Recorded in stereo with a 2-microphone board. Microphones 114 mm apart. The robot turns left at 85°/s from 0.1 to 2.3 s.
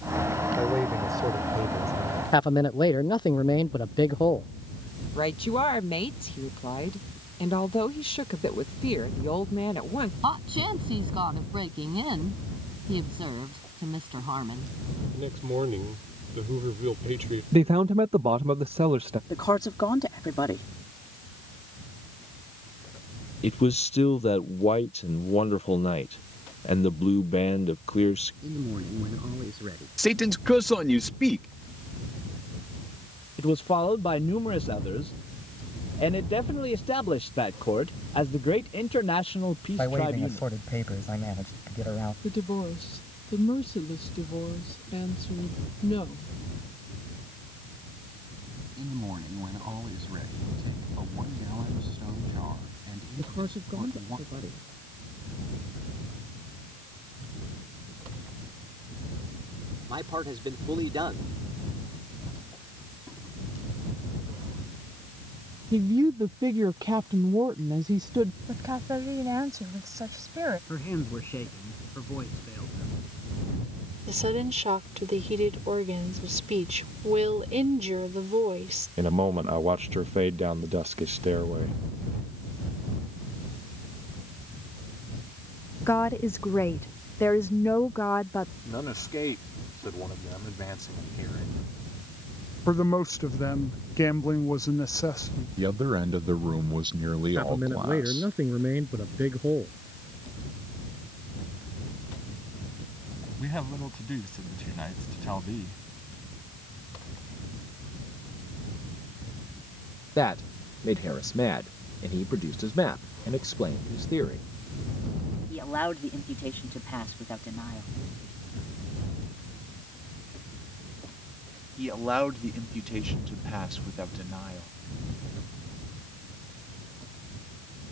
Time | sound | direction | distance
0.6 | a man speaking | 15° left | ?
2.3 | a man speaking | 40° left (ahead or behind) | ?
5.2 | a woman speaking | 50° left (ahead or behind) | ?
10.2 | a woman speaking | 45° right (ahead or behind) | ?
15.1 | a man speaking | 85° right | ?
17.5 | a man speaking | 60° right (ahead or behind) | ?
19.3 | a woman speaking | 35° left (ahead or behind) | ?
23.4 | a man speaking | 70° left (ahead or behind) | ?
28.4 | a man speaking | 40° right (ahead or behind) | ?
30.0 | a man speaking | centre (ahead or behind) | ?
33.4 | a man speaking | 55° left (ahead or behind) | ?
39.8 | a man speaking | 20° left (ahead or behind) | ?
42.2 | a woman speaking | 55° left (ahead or behind) | ?
48.8 | a man speaking | 40° right (ahead or behind) | ?
53.2 | a woman speaking | 60° right (ahead or behind) | ?
59.9 | a man speaking | 40° right (ahead or behind) | ?
65.7 | a woman speaking | 35° right (ahead or behind) | ?
68.5 | a woman speaking | 30° right (ahead or behind) | ?
70.7 | a man speaking | 20° left (ahead or behind) | ?
74.1 | a woman speaking | 80° right | ?
79.0 | a man speaking | 70° right (ahead or behind) | ?
85.9 | a woman speaking | 20° left (ahead or behind) | ?
88.7 | a man speaking | 30° left (ahead or behind) | ?
92.7 | a man speaking | 30° left (ahead or behind) | ?
95.6 | a man speaking | 40° right (ahead or behind) | ?
97.3 | a man speaking | 20° right (ahead or behind) | ?
103.4 | a man speaking | 10° left (ahead or behind) | ?
110.2 | a man speaking | 30° left (ahead or behind) | ?
115.5 | a man speaking | 15° left (ahead or behind) | ?
121.8 | a man speaking | 5° right (ahead or behind) | ?